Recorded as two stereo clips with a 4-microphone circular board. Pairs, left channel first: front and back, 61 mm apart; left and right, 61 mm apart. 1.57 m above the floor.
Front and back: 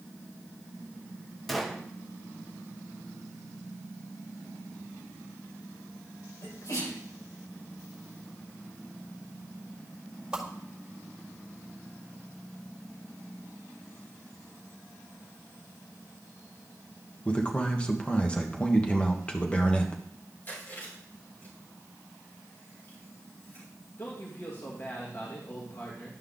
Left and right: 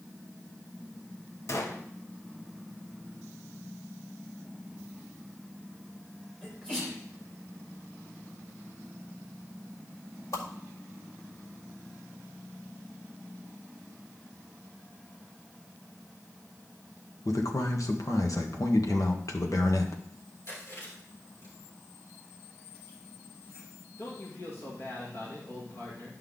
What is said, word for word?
With a cry of surprise, I pointed him out to the Baronet. Don't you feel so bad about it, old partner?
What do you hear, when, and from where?
1.5 s a gunshot: 85° left, 1.0 m
6.4 s a sneeze: 10° left, 5.5 m
10.3 s a whoosh: 100° left, 2 m
17.2 s a man speaking: 70° left, 1.4 m
20.4 s chewing: 50° left, 5 m
24.0 s a man speaking: 45° left, 2 m